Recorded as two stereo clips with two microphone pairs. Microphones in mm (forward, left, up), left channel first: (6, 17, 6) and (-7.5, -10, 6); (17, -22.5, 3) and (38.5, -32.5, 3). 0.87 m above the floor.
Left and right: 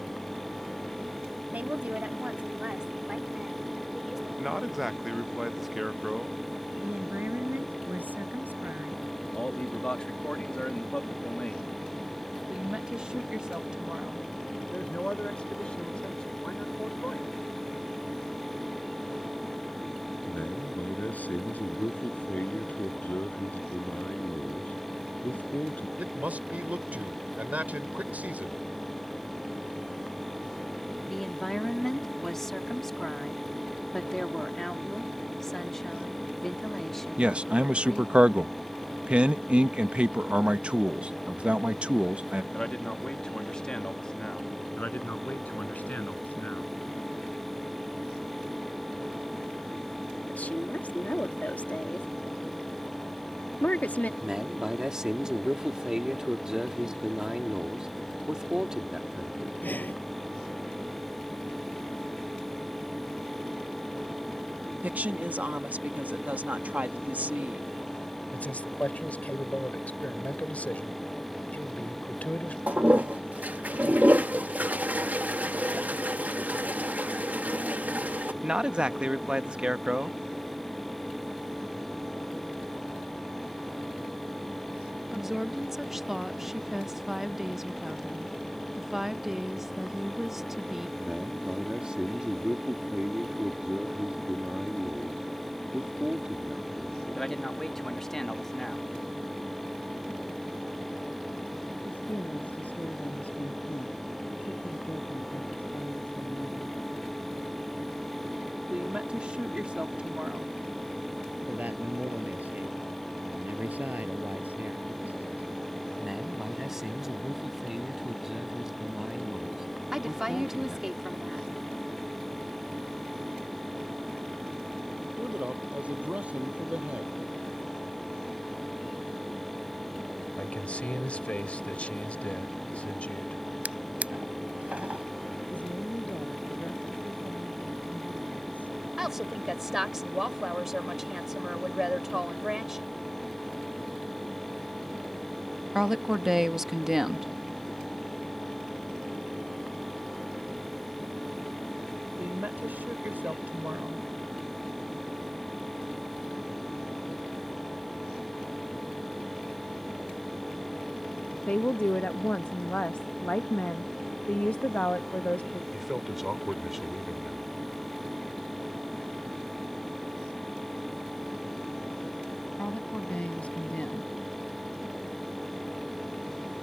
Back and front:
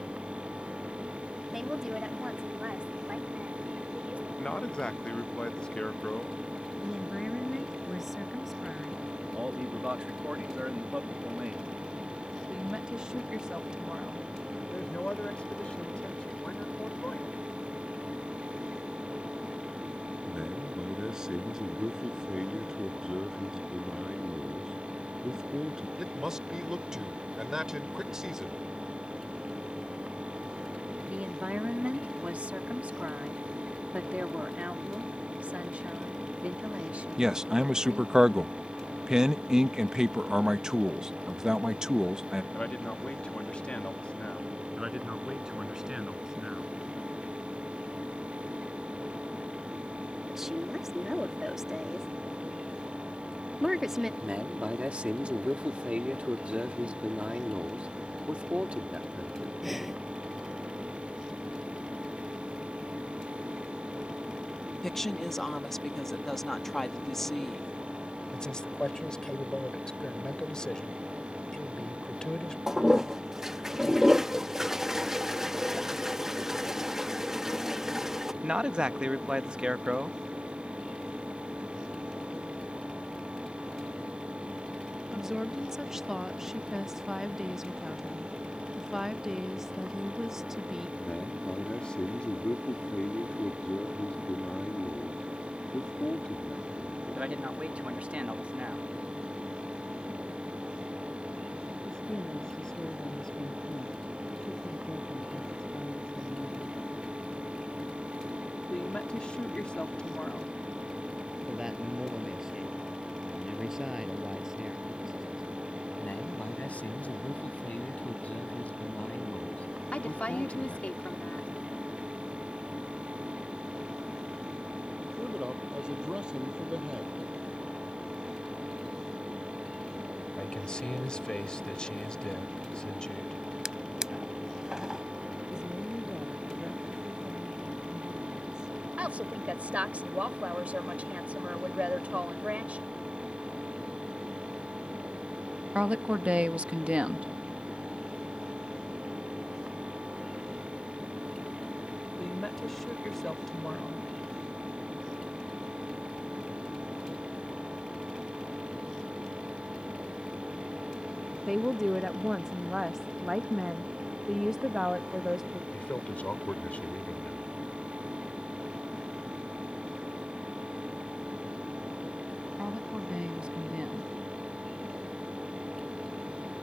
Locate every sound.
1.5 s a woman speaking: 105° right; by 4.3 s 35° right
4.4 s a man speaking: 160° left
6.8 s a woman speaking: 110° right
9.3 s a man speaking: 5° left
12.5 s a woman speaking: 65° right
14.6 s a man speaking: 115° left
20.3 s a man speaking: 35° left
26.0 s a man speaking: 90° right
31.0 s a woman speaking: 20° right
37.2 s a man speaking: 80° right
42.5 s a man speaking: 125° left
44.8 s a man speaking: 35° left
50.3 s a woman speaking: 45° left
54.2 s a man speaking: 55° right
59.6 s breathing: 55° left
64.8 s a woman speaking: 130° right
68.3 s a man speaking: 95° left
72.7 s a toilet flushing: 95° right
78.4 s a man speaking: 70° right
85.1 s a woman speaking: 60° right
91.0 s a man speaking: 170° right
97.2 s a man speaking: 15° right
101.8 s a woman speaking: 95° left
108.7 s a woman speaking: 165° right
111.5 s a man speaking: 95° right
116.0 s a man speaking: 165° left
119.9 s a woman speaking: 170° left
125.2 s a man speaking: 75° right
130.4 s a man speaking: 105° left
133.7 s a drawer: 85° right
135.5 s a woman speaking: 30° left
139.0 s a woman speaking: 40° right
145.8 s a woman speaking: 45° right
152.2 s a woman speaking: 125° right
161.5 s a woman speaking: 35° left
165.7 s a man speaking: 160° left
172.6 s a woman speaking: 15° left